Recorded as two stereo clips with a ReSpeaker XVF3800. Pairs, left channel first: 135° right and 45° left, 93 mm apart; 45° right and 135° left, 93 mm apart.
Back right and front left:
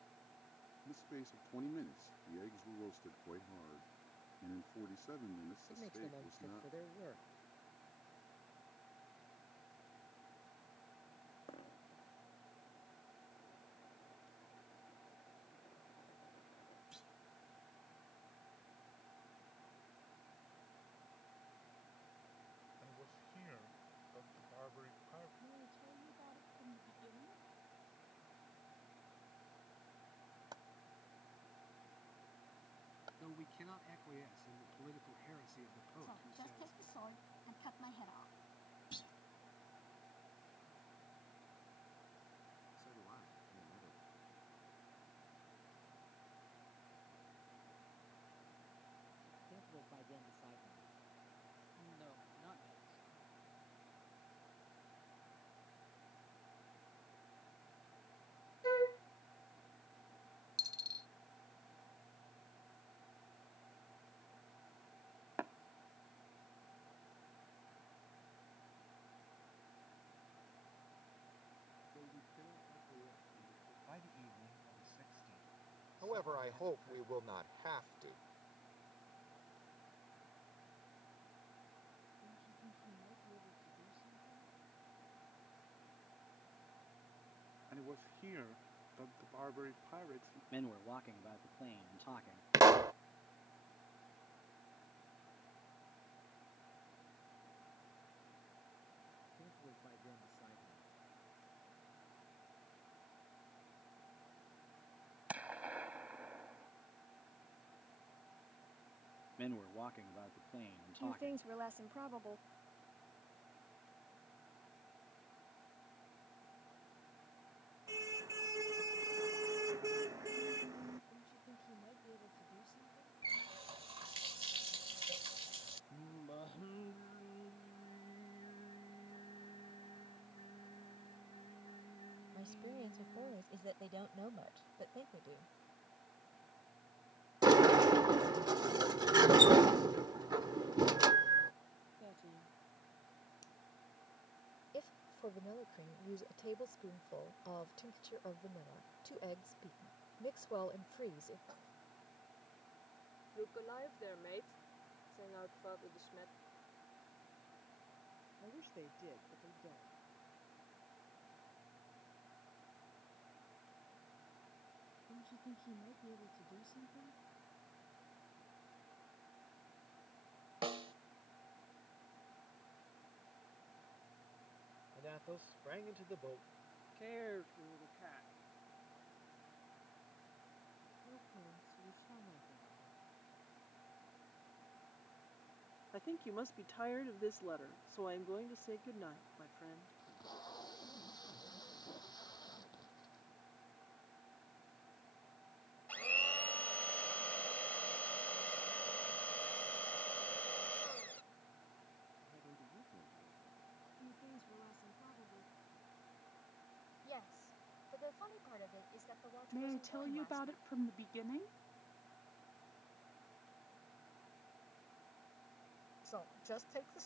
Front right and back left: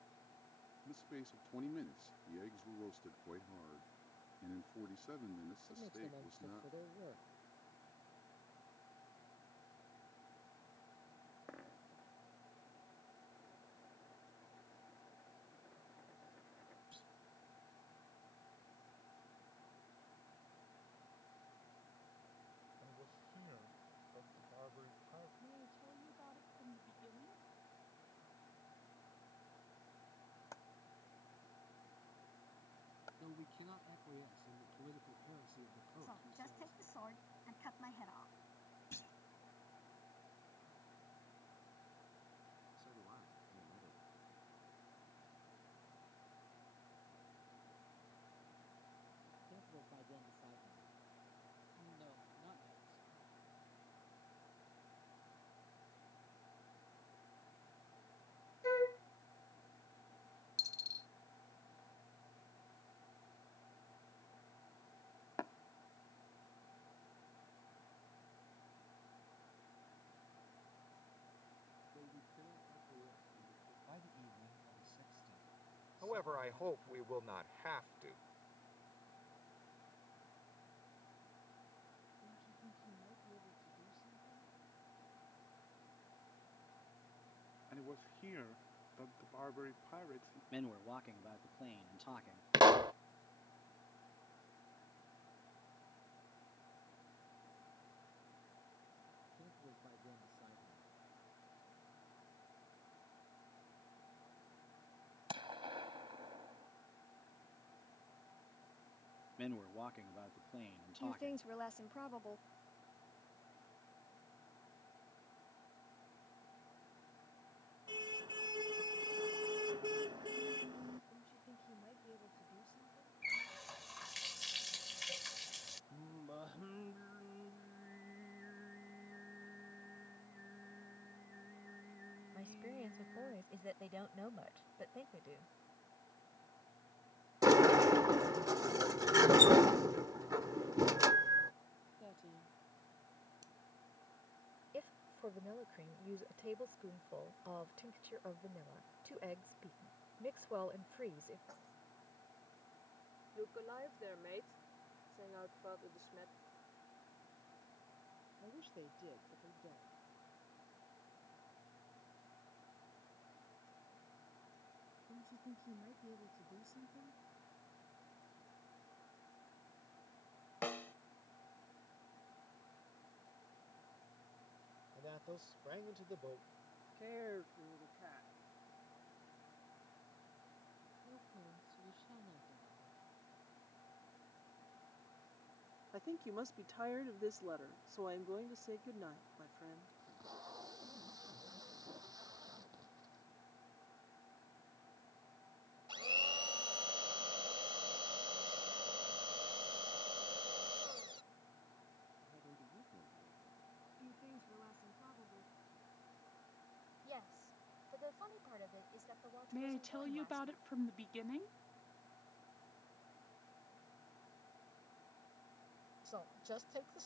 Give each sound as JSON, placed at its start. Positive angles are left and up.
{"t": 0.8, "sound": "a man speaking", "azimuth_deg": -125}
{"t": 5.7, "sound": "a man speaking", "azimuth_deg": 145}
{"t": 11.5, "sound": "a dropped coin", "azimuth_deg": -140}
{"t": 16.9, "sound": "a clunk", "azimuth_deg": 130}
{"t": 22.8, "sound": "a man speaking", "azimuth_deg": 140}
{"t": 25.4, "sound": "a woman speaking", "azimuth_deg": 60}
{"t": 30.5, "sound": "chopping", "azimuth_deg": 5}
{"t": 33.2, "sound": "a man speaking", "azimuth_deg": 135}
{"t": 36.0, "sound": "a woman speaking", "azimuth_deg": -110}
{"t": 38.9, "sound": "a clunk", "azimuth_deg": -105}
{"t": 42.8, "sound": "a man speaking", "azimuth_deg": 170}
{"t": 49.5, "sound": "a man speaking", "azimuth_deg": 135}
{"t": 51.8, "sound": "a man speaking", "azimuth_deg": 125}
{"t": 58.6, "sound": "a flute", "azimuth_deg": -95}
{"t": 60.6, "sound": "a dropped coin", "azimuth_deg": 85}
{"t": 65.4, "sound": "tapping", "azimuth_deg": -10}
{"t": 71.9, "sound": "a man speaking", "azimuth_deg": 170}
{"t": 73.8, "sound": "a man speaking", "azimuth_deg": 120}
{"t": 76.0, "sound": "a man speaking", "azimuth_deg": 65}
{"t": 82.2, "sound": "a woman speaking", "azimuth_deg": 50}
{"t": 87.7, "sound": "a man speaking", "azimuth_deg": 5}
{"t": 90.5, "sound": "a man speaking", "azimuth_deg": -115}
{"t": 92.5, "sound": "a pop", "azimuth_deg": 95}
{"t": 99.3, "sound": "a man speaking", "azimuth_deg": 170}
{"t": 105.3, "sound": "a gunshot", "azimuth_deg": 120}
{"t": 109.4, "sound": "a man speaking", "azimuth_deg": -115}
{"t": 111.0, "sound": "a woman speaking", "azimuth_deg": 20}
{"t": 117.9, "sound": "a car horn", "azimuth_deg": 100}
{"t": 121.1, "sound": "a woman speaking", "azimuth_deg": -120}
{"t": 123.2, "sound": "a running tap", "azimuth_deg": 45}
{"t": 125.9, "sound": "singing", "azimuth_deg": -145}
{"t": 132.3, "sound": "a woman speaking", "azimuth_deg": 60}
{"t": 137.4, "sound": "a sliding door", "azimuth_deg": 85}
{"t": 142.0, "sound": "a woman speaking", "azimuth_deg": 55}
{"t": 143.4, "sound": "a finger snap", "azimuth_deg": 180}
{"t": 144.7, "sound": "a woman speaking", "azimuth_deg": -155}
{"t": 151.5, "sound": "keys jangling", "azimuth_deg": 85}
{"t": 153.3, "sound": "a woman speaking", "azimuth_deg": 180}
{"t": 158.4, "sound": "a woman speaking", "azimuth_deg": 105}
{"t": 165.1, "sound": "a woman speaking", "azimuth_deg": -170}
{"t": 170.6, "sound": "a snare drum", "azimuth_deg": 20}
{"t": 174.9, "sound": "a man speaking", "azimuth_deg": 115}
{"t": 177.0, "sound": "a woman speaking", "azimuth_deg": 130}
{"t": 181.0, "sound": "a woman speaking", "azimuth_deg": 165}
{"t": 185.9, "sound": "a woman speaking", "azimuth_deg": 170}
{"t": 190.0, "sound": "tape being pulled", "azimuth_deg": 180}
{"t": 195.9, "sound": "a blender", "azimuth_deg": 155}
{"t": 202.2, "sound": "a man speaking", "azimuth_deg": 75}
{"t": 204.0, "sound": "a woman speaking", "azimuth_deg": -155}
{"t": 207.0, "sound": "a woman speaking", "azimuth_deg": 180}
{"t": 209.5, "sound": "a woman speaking", "azimuth_deg": -125}
{"t": 216.1, "sound": "a woman speaking", "azimuth_deg": 170}